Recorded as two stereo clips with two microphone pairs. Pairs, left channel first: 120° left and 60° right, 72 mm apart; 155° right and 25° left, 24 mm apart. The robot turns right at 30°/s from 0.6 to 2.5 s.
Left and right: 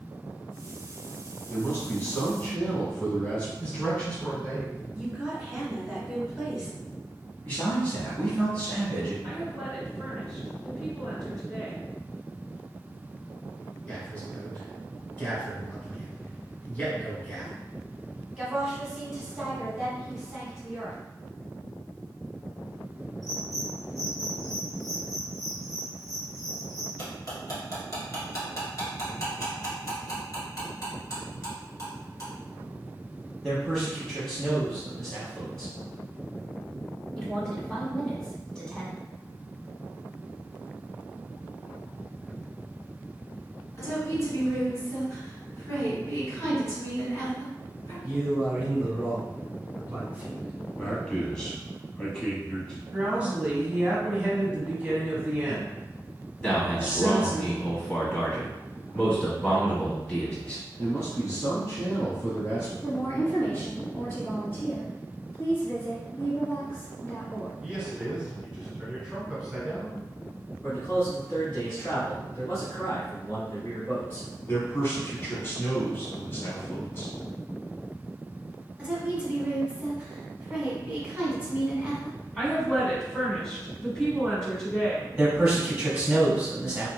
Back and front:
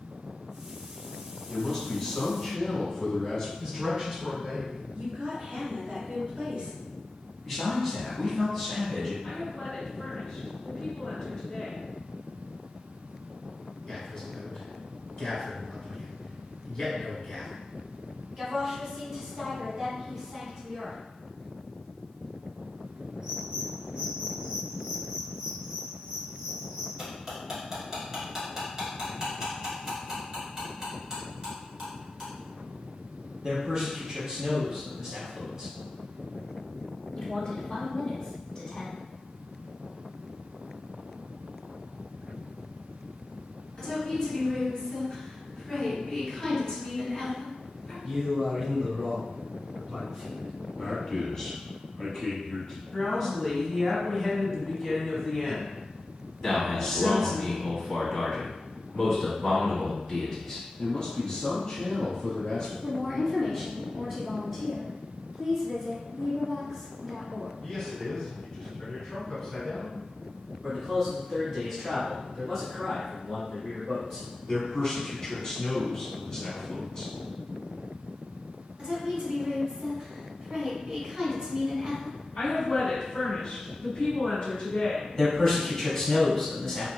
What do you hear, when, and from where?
1.5 s a man speaking: 130° left, 1.4 m; by 3.5 s 160° left, 1.4 m
3.6 s a man speaking: 65° left, 1.4 m
4.9 s a woman speaking: 20° left, 1.7 m
7.5 s a man speaking: 120° left, 1.4 m
9.2 s a woman speaking: 165° right, 1.4 m
13.9 s a man speaking: 165° left, 1.6 m
18.4 s a woman speaking: straight ahead, 1.5 m
23.2 s a bird: 30° left, 1.9 m
27.0 s cutlery clinking: 90° left, 1.7 m
33.4 s a man speaking: 50° left, 1.2 m
37.2 s a woman speaking: 175° right, 1.2 m
43.8 s a woman speaking: 145° left, 2.0 m
48.0 s a man speaking: 25° right, 1.3 m
50.8 s a man speaking: 175° left, 1.0 m
52.9 s a woman speaking: 100° right, 1.1 m
56.4 s a man speaking: 135° left, 1.1 m
60.8 s a man speaking: 155° left, 1.7 m
62.8 s a woman speaking: 100° left, 1.7 m
67.6 s a man speaking: 130° right, 1.6 m
70.6 s a man speaking: 125° left, 1.6 m
74.5 s a man speaking: 150° left, 1.3 m
78.8 s a woman speaking: straight ahead, 1.2 m
82.4 s a woman speaking: 165° right, 1.2 m
85.2 s a man speaking: 110° right, 1.2 m